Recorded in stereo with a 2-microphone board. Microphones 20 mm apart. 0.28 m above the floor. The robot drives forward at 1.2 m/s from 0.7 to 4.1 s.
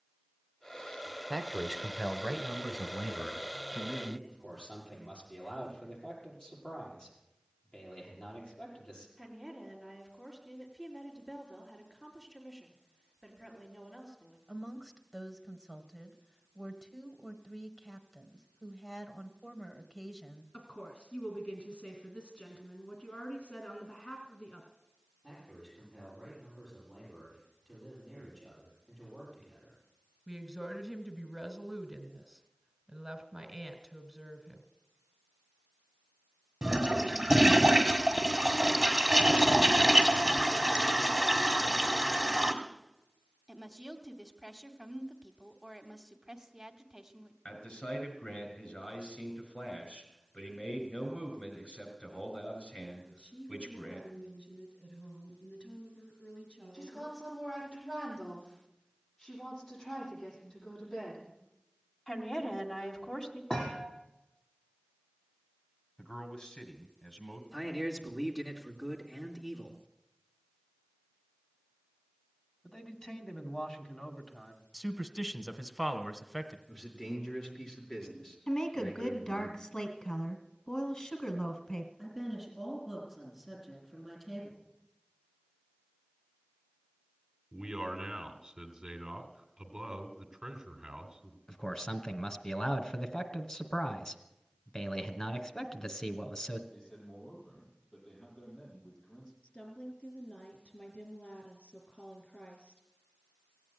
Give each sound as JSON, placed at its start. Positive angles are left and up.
{"t": 1.3, "sound": "a man speaking", "side_deg": -20, "distance_m": 0.9}
{"t": 4.3, "sound": "a man speaking", "side_deg": 50, "distance_m": 6.0}
{"t": 9.2, "sound": "a woman speaking", "side_deg": 10, "distance_m": 4.0}
{"t": 14.5, "sound": "a woman speaking", "side_deg": 25, "distance_m": 1.5}
{"t": 20.5, "sound": "a woman speaking", "side_deg": 65, "distance_m": 2.0}
{"t": 25.2, "sound": "a man speaking", "side_deg": 20, "distance_m": 8.0}
{"t": 30.3, "sound": "a woman speaking", "side_deg": -35, "distance_m": 1.8}
{"t": 36.6, "sound": "a toilet flushing", "side_deg": -35, "distance_m": 1.5}
{"t": 43.5, "sound": "a woman speaking", "side_deg": -25, "distance_m": 1.3}
{"t": 47.5, "sound": "a man speaking", "side_deg": 70, "distance_m": 4.0}
{"t": 53.1, "sound": "a woman speaking", "side_deg": 75, "distance_m": 4.5}
{"t": 56.7, "sound": "a woman speaking", "side_deg": 45, "distance_m": 8.0}
{"t": 62.1, "sound": "a woman speaking", "side_deg": 30, "distance_m": 2.0}
{"t": 63.5, "sound": "a thud", "side_deg": 45, "distance_m": 4.5}
{"t": 66.0, "sound": "a man speaking", "side_deg": 45, "distance_m": 2.0}
{"t": 67.5, "sound": "a man speaking", "side_deg": 10, "distance_m": 2.5}
{"t": 72.6, "sound": "a man speaking", "side_deg": 40, "distance_m": 2.0}
{"t": 74.7, "sound": "a man speaking", "side_deg": 10, "distance_m": 1.0}
{"t": 76.7, "sound": "a man speaking", "side_deg": 40, "distance_m": 4.5}
{"t": 78.5, "sound": "a woman speaking", "side_deg": 40, "distance_m": 1.3}
{"t": 82.0, "sound": "a woman speaking", "side_deg": 5, "distance_m": 7.0}
{"t": 87.5, "sound": "a man speaking", "side_deg": -30, "distance_m": 1.9}
{"t": 91.5, "sound": "a man speaking", "side_deg": 35, "distance_m": 1.4}
{"t": 96.7, "sound": "a man speaking", "side_deg": 40, "distance_m": 8.0}
{"t": 99.4, "sound": "a woman speaking", "side_deg": 70, "distance_m": 3.5}